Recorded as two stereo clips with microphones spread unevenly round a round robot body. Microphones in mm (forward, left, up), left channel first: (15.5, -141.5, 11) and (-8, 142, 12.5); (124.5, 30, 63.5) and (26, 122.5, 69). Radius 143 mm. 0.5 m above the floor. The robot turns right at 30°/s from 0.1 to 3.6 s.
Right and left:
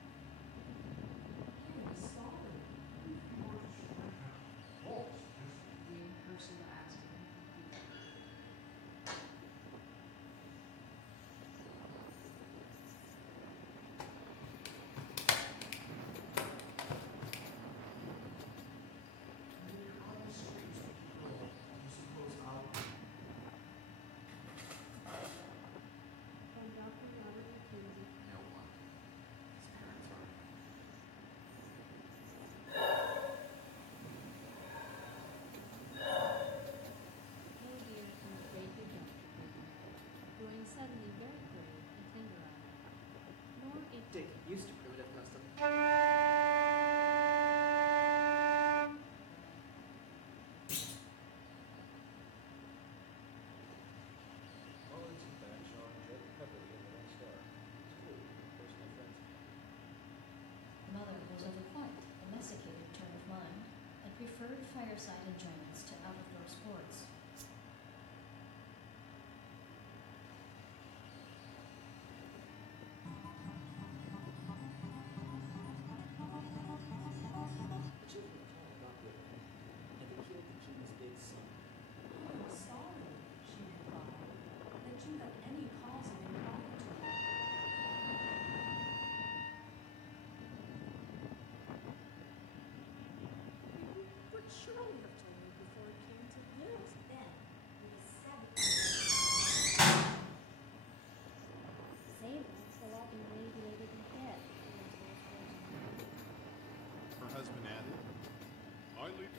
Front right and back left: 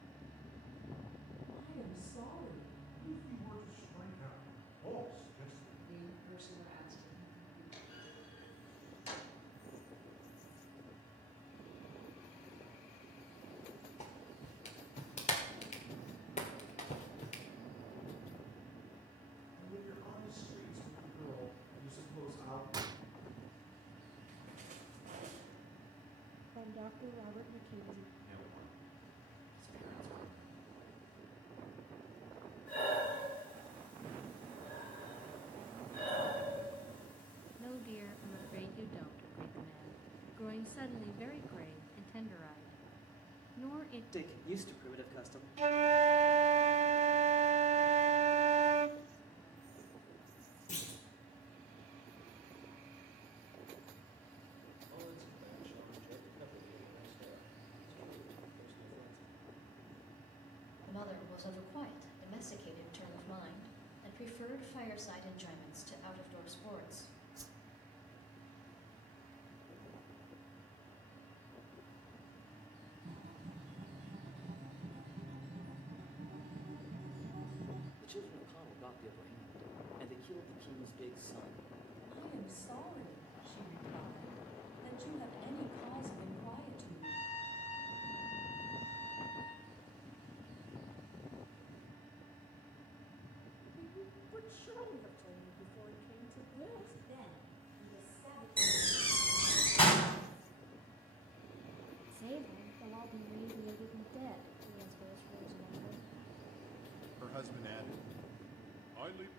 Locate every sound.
1.5 s a woman speaking: 95° right, 7.5 m; by 2.8 s 55° right, 7.5 m
3.0 s a man speaking: 15° right, 3 m; by 5.7 s 5° left, 3 m
5.8 s a woman speaking: 160° right, 4 m
7.7 s a clunk: 5° right, 8.5 m
14.0 s a clap: 70° right, 1.8 m
19.6 s a man speaking: 95° right, 5.5 m
22.7 s a gunshot: 75° left, 0.6 m
24.3 s a splash: straight behind, 0.8 m
26.6 s a woman speaking: 125° left, 0.9 m
28.2 s a man speaking: 175° left, 3 m
32.7 s breathing: 25° right, 7 m
37.6 s a woman speaking: 30° left, 1.0 m
44.1 s a man speaking: 15° left, 1.8 m
45.6 s a flute: 95° left, 0.6 m
50.7 s a clunk: 60° right, 2.5 m
54.9 s a man speaking: straight behind, 2 m
60.9 s a woman speaking: 15° right, 3 m
67.4 s a whoosh: 70° left, 1.0 m
73.0 s a guitar: 165° right, 0.5 m
78.0 s a man speaking: 30° left, 1.7 m
82.1 s a woman speaking: 5° left, 3.5 m
87.0 s a trumpet: 20° right, 2 m
93.8 s a woman speaking: 110° right, 1.0 m
97.1 s a woman speaking: 145° right, 4.5 m
98.6 s a door slam: 5° left, 3 m
102.1 s a woman speaking: 170° left, 1.0 m
107.2 s a man speaking: 175° right, 0.7 m